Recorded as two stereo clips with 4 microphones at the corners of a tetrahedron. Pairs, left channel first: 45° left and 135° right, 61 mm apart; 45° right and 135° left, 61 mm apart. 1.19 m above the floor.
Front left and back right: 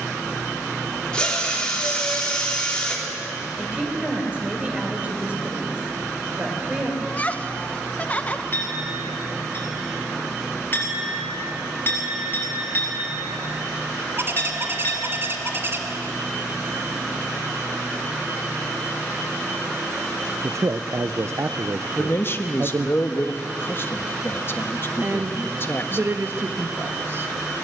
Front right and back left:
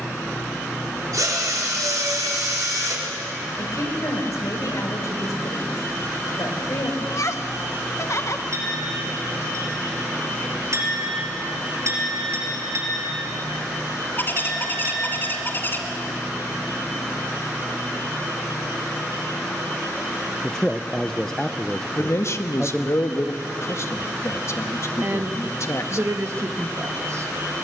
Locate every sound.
1.1 s a drill: 120° left, 3.5 m
3.6 s a woman speaking: 65° right, 4.5 m
7.0 s laughter: 20° right, 1.3 m
8.5 s a clink: 105° left, 8 m
14.2 s a bird: 95° right, 1.9 m
20.4 s a man speaking: 120° right, 0.7 m
21.9 s a man speaking: 5° right, 1.2 m
25.0 s a woman speaking: 175° left, 1.2 m